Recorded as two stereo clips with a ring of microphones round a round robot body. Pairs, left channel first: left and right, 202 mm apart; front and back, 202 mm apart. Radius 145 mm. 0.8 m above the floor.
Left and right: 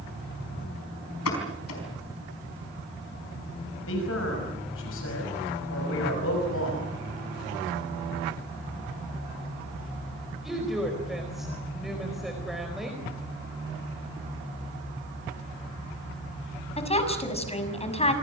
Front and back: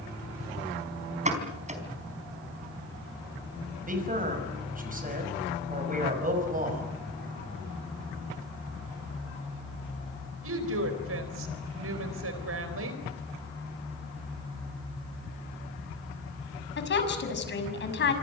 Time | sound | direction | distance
1.2 | a pop | 125° left | 4 m
3.8 | a man speaking | 130° left | 6 m
10.4 | a woman speaking | straight behind | 4.5 m
16.8 | a woman speaking | 30° left | 6 m